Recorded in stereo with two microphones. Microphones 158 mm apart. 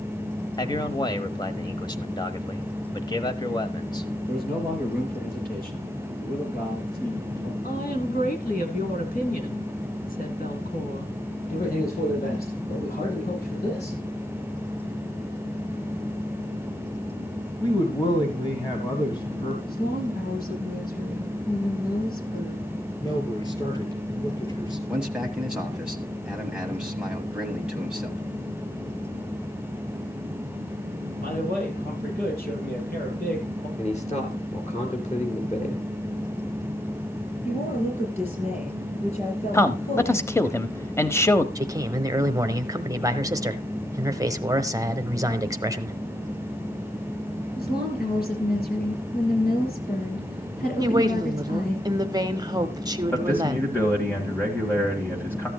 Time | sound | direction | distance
0.6 | a man speaking | 25° left (ahead or behind) | 1.0 m
4.3 | a man speaking | 75° left (ahead or behind) | 6.5 m
7.6 | a woman speaking | 65° left (ahead or behind) | 2.5 m
11.5 | a man speaking | 70° left (ahead or behind) | 8.5 m
17.6 | a man speaking | 30° left (ahead or behind) | 1.9 m
19.6 | a woman speaking | 70° left (ahead or behind) | 10 m
23.0 | a man speaking | 25° left (ahead or behind) | 6 m
24.9 | a man speaking | 5° right (ahead or behind) | 1.3 m
31.2 | a man speaking | 75° left (ahead or behind) | 7.5 m
33.8 | a man speaking | 45° left (ahead or behind) | 4 m
37.5 | a woman speaking | 45° left (ahead or behind) | 9 m
39.5 | a man speaking | 15° left (ahead or behind) | 0.9 m
41.5 | a man speaking | 20° right (ahead or behind) | 0.9 m
47.6 | a woman speaking | 75° left (ahead or behind) | 3.5 m
50.8 | a woman speaking | 25° right (ahead or behind) | 1.0 m
53.1 | a man speaking | 15° left (ahead or behind) | 2 m